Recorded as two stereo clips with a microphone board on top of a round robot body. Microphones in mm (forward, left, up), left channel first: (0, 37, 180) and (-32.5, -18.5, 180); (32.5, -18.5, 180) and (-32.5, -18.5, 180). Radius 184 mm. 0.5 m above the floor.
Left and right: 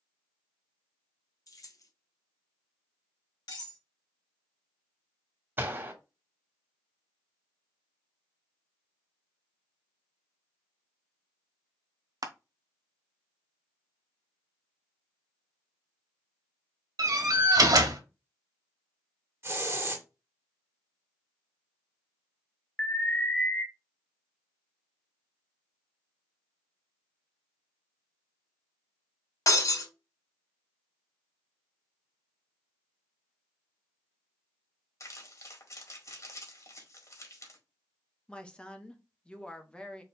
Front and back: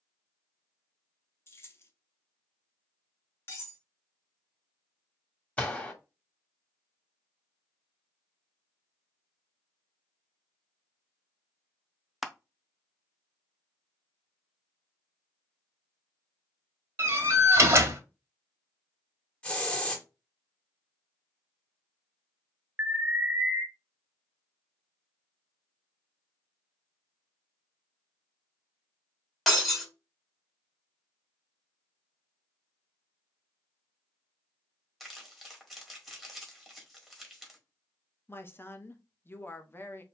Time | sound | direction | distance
1.5 | keys jangling | 45° left | 1.3 m
3.5 | cutlery clinking | 50° left | 2 m
5.6 | a gunshot | 70° right | 2.0 m
12.2 | crushing | 90° right | 0.6 m
17.0 | a door slam | 135° right | 1.6 m
19.4 | a hiss | 75° right | 1.8 m
22.8 | an alarm | 120° left | 1.7 m
29.5 | breaking glass | 90° left | 2.5 m
35.0 | crumpling | 90° left | 2.5 m
38.3 | a woman speaking | straight ahead | 1.2 m